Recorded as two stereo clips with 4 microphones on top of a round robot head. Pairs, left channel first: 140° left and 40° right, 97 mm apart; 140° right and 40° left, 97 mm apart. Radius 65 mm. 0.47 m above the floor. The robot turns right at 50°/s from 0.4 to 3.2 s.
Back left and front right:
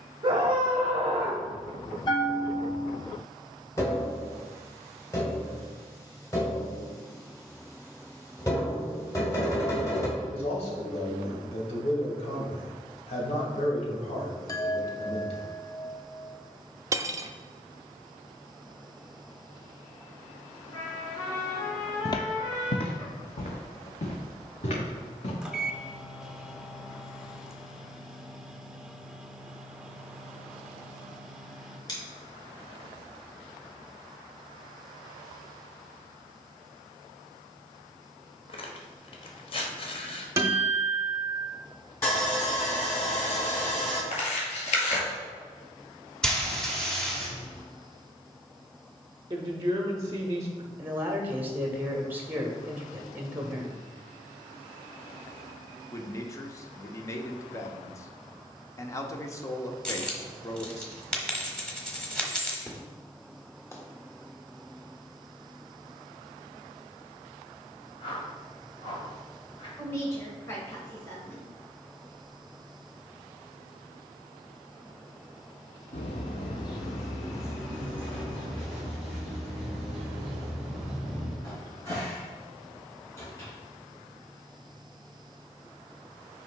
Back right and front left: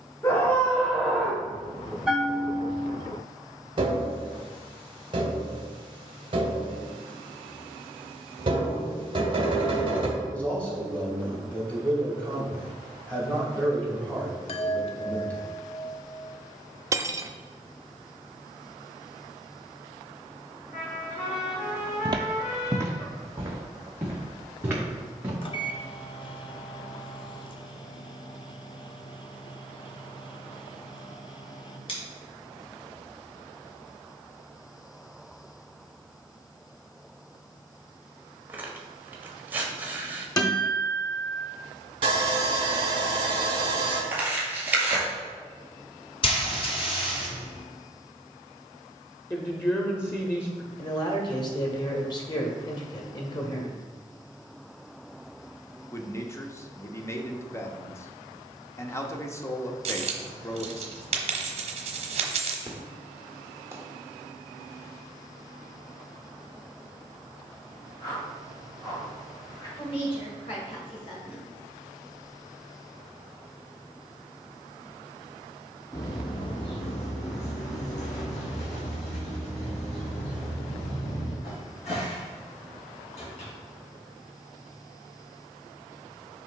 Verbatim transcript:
It is also well known that the widow Conway had not buried her heart in the old Clemente. Did the Germans see these? In the latter case, they appear obscure, intricate, incoherent. With natures may be made into balance, and out of a soul of faith grow a soul. The Major, cried Patsy suddenly.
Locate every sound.
0.2 s a scream: 75° right, 1.5 m; by 1.4 s 25° right, 1.5 m
2.1 s a bell: 120° left, 1.2 m; by 3.0 s 160° left, 1.2 m
3.8 s tapping: 80° left, 1.8 m
10.2 s a man speaking: 145° left, 2.5 m
14.5 s a chime: 165° right, 0.7 m
16.9 s cutlery clinking: straight ahead, 0.6 m
20.7 s a trumpet: 160° right, 3 m
22.1 s footsteps: 85° left, 0.8 m; by 25.3 s 115° left, 4 m
25.4 s a microwave: 125° right, 0.8 m
31.9 s scissors: 170° right, 2.5 m
38.5 s tearing paper: 115° left, 1.2 m
40.4 s a guitar: 95° right, 1.6 m
42.0 s sawing: 75° left, 3.5 m
44.1 s tearing paper: 115° left, 2 m
46.2 s frying: 140° right, 1.8 m
49.3 s a woman speaking: 80° right, 0.9 m
50.8 s a man speaking: 110° right, 1.7 m
55.9 s a man speaking: 175° left, 0.9 m
59.9 s a dropped coin: 55° left, 1.2 m
62.7 s an explosion: 85° left, 1.5 m
68.0 s a whoosh: 170° left, 2 m
69.8 s a woman speaking: 160° right, 3 m
75.9 s footsteps: 165° left, 1.4 m; by 81.3 s 130° right, 5 m
81.4 s a cupboard door: 160° right, 3.5 m